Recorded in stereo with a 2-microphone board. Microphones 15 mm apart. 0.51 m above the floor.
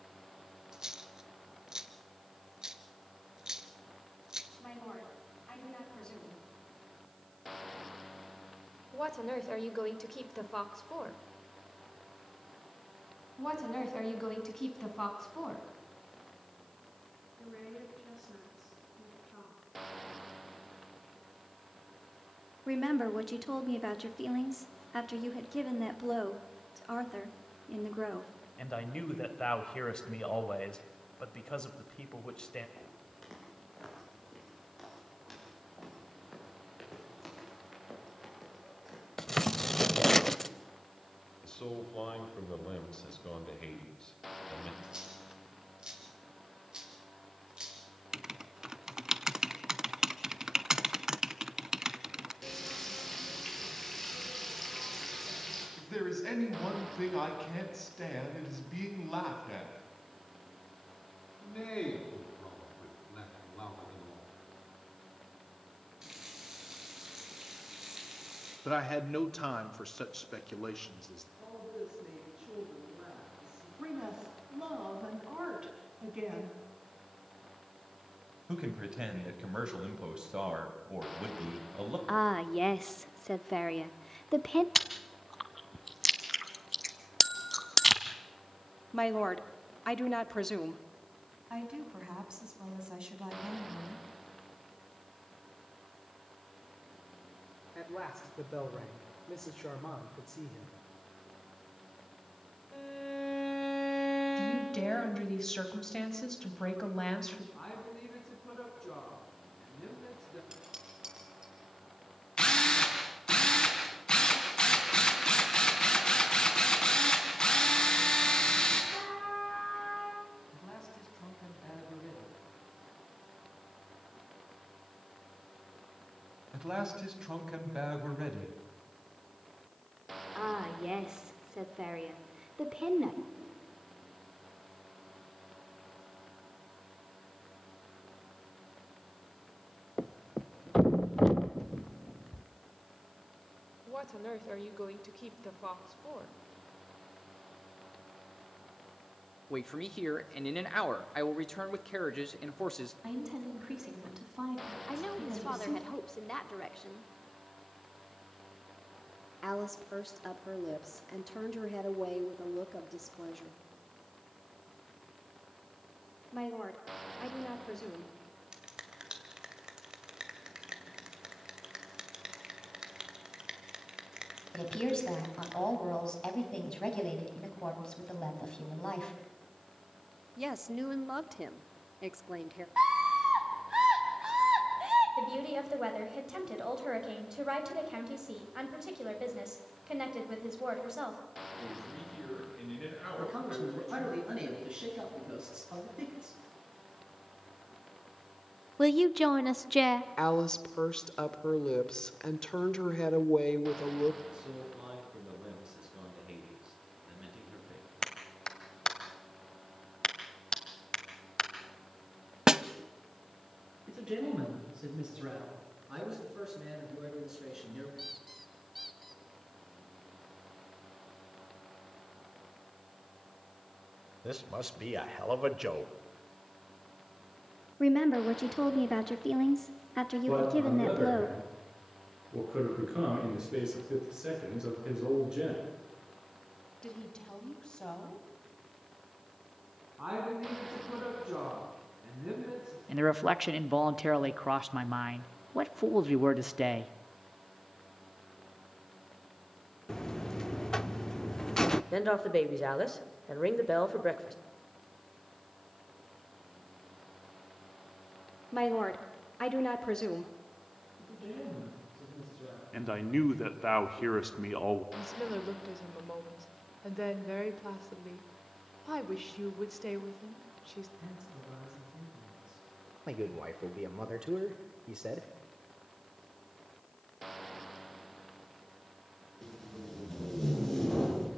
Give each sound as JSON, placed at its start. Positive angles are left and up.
{"t": 0.7, "sound": "a dropped coin", "side_deg": -45, "distance_m": 1.1}
{"t": 4.6, "sound": "a woman speaking", "side_deg": 75, "distance_m": 5.0}
{"t": 8.9, "sound": "a woman speaking", "side_deg": 15, "distance_m": 1.9}
{"t": 13.4, "sound": "a woman speaking", "side_deg": 20, "distance_m": 4.0}
{"t": 17.4, "sound": "a woman speaking", "side_deg": -15, "distance_m": 7.5}
{"t": 22.7, "sound": "a woman speaking", "side_deg": -5, "distance_m": 1.4}
{"t": 28.6, "sound": "a man speaking", "side_deg": 70, "distance_m": 2.5}
{"t": 32.8, "sound": "footsteps", "side_deg": 0, "distance_m": 8.5}
{"t": 39.2, "sound": "scissors", "side_deg": 15, "distance_m": 0.6}
{"t": 41.4, "sound": "a man speaking", "side_deg": 55, "distance_m": 3.0}
{"t": 44.8, "sound": "a dropped coin", "side_deg": -65, "distance_m": 3.5}
{"t": 48.1, "sound": "writing", "side_deg": -40, "distance_m": 0.7}
{"t": 52.4, "sound": "frying", "side_deg": 5, "distance_m": 7.0}
{"t": 55.8, "sound": "a man speaking", "side_deg": 5, "distance_m": 4.0}
{"t": 61.4, "sound": "a man speaking", "side_deg": 80, "distance_m": 5.0}
{"t": 66.0, "sound": "a running tap", "side_deg": -45, "distance_m": 6.5}
{"t": 68.7, "sound": "a man speaking", "side_deg": 25, "distance_m": 1.1}
{"t": 71.4, "sound": "a woman speaking", "side_deg": -70, "distance_m": 7.5}
{"t": 73.8, "sound": "a woman speaking", "side_deg": -50, "distance_m": 6.0}
{"t": 78.5, "sound": "a man speaking", "side_deg": -60, "distance_m": 3.5}
{"t": 82.1, "sound": "a woman speaking", "side_deg": 25, "distance_m": 0.8}
{"t": 84.8, "sound": "chewing", "side_deg": 10, "distance_m": 1.0}
{"t": 87.2, "sound": "a bell", "side_deg": 25, "distance_m": 0.5}
{"t": 88.9, "sound": "a woman speaking", "side_deg": 35, "distance_m": 1.2}
{"t": 91.5, "sound": "a woman speaking", "side_deg": -75, "distance_m": 4.0}
{"t": 97.8, "sound": "a man speaking", "side_deg": 30, "distance_m": 1.9}
{"t": 102.7, "sound": "a violin", "side_deg": 30, "distance_m": 3.0}
{"t": 104.4, "sound": "a woman speaking", "side_deg": 25, "distance_m": 3.0}
{"t": 107.5, "sound": "a woman speaking", "side_deg": 25, "distance_m": 5.5}
{"t": 110.5, "sound": "dishes clattering", "side_deg": -55, "distance_m": 8.5}
{"t": 112.4, "sound": "a drill", "side_deg": 75, "distance_m": 4.5}
{"t": 118.9, "sound": "a trumpet", "side_deg": 30, "distance_m": 8.5}
{"t": 120.5, "sound": "a man speaking", "side_deg": 40, "distance_m": 5.0}
{"t": 126.5, "sound": "a man speaking", "side_deg": -45, "distance_m": 3.5}
{"t": 130.3, "sound": "a woman speaking", "side_deg": -50, "distance_m": 1.9}
{"t": 133.3, "sound": "a whoosh", "side_deg": -65, "distance_m": 3.0}
{"t": 140.0, "sound": "a thud", "side_deg": 20, "distance_m": 0.8}
{"t": 143.9, "sound": "a woman speaking", "side_deg": 20, "distance_m": 1.8}
{"t": 149.5, "sound": "a man speaking", "side_deg": 25, "distance_m": 0.9}
{"t": 153.0, "sound": "a woman speaking", "side_deg": -30, "distance_m": 5.0}
{"t": 154.9, "sound": "a woman speaking", "side_deg": 40, "distance_m": 1.0}
{"t": 159.4, "sound": "a woman speaking", "side_deg": 15, "distance_m": 1.2}
{"t": 166.3, "sound": "a woman speaking", "side_deg": 25, "distance_m": 1.6}
{"t": 168.5, "sound": "a finger snap", "side_deg": -60, "distance_m": 2.0}
{"t": 174.5, "sound": "a woman speaking", "side_deg": 65, "distance_m": 4.0}
{"t": 180.4, "sound": "a woman speaking", "side_deg": -10, "distance_m": 0.8}
{"t": 182.8, "sound": "a scream", "side_deg": -70, "distance_m": 4.0}
{"t": 185.2, "sound": "a woman speaking", "side_deg": -45, "distance_m": 3.5}
{"t": 191.6, "sound": "a man speaking", "side_deg": 0, "distance_m": 10.0}
{"t": 193.2, "sound": "a man speaking", "side_deg": -75, "distance_m": 6.0}
{"t": 198.8, "sound": "a woman speaking", "side_deg": 5, "distance_m": 0.6}
{"t": 200.2, "sound": "a woman speaking", "side_deg": 60, "distance_m": 1.4}
{"t": 204.3, "sound": "a man speaking", "side_deg": -75, "distance_m": 6.0}
{"t": 208.0, "sound": "a clap", "side_deg": 70, "distance_m": 2.0}
{"t": 212.5, "sound": "a snare drum", "side_deg": -55, "distance_m": 0.6}
{"t": 213.9, "sound": "a man speaking", "side_deg": -80, "distance_m": 9.5}
{"t": 215.9, "sound": "a man speaking", "side_deg": -40, "distance_m": 8.0}
{"t": 218.0, "sound": "a squeak", "side_deg": 5, "distance_m": 1.3}
{"t": 224.2, "sound": "a man speaking", "side_deg": -20, "distance_m": 1.7}
{"t": 227.8, "sound": "a woman speaking", "side_deg": 20, "distance_m": 1.0}
{"t": 230.3, "sound": "a man speaking", "side_deg": -60, "distance_m": 9.5}
{"t": 236.8, "sound": "a woman speaking", "side_deg": 70, "distance_m": 3.5}
{"t": 240.0, "sound": "a woman speaking", "side_deg": -80, "distance_m": 5.5}
{"t": 242.9, "sound": "a man speaking", "side_deg": -15, "distance_m": 0.7}
{"t": 249.9, "sound": "a buzzer", "side_deg": 45, "distance_m": 0.5}
{"t": 251.9, "sound": "a woman speaking", "side_deg": 15, "distance_m": 1.7}
{"t": 258.5, "sound": "a woman speaking", "side_deg": 55, "distance_m": 1.2}
{"t": 261.0, "sound": "a man speaking", "side_deg": -20, "distance_m": 9.0}
{"t": 262.7, "sound": "a man speaking", "side_deg": 10, "distance_m": 1.2}
{"t": 264.9, "sound": "a woman speaking", "side_deg": 10, "distance_m": 1.7}
{"t": 271.0, "sound": "a man speaking", "side_deg": -60, "distance_m": 5.5}
{"t": 273.1, "sound": "a man speaking", "side_deg": -60, "distance_m": 1.3}
{"t": 279.4, "sound": "tape being pulled", "side_deg": 15, "distance_m": 8.0}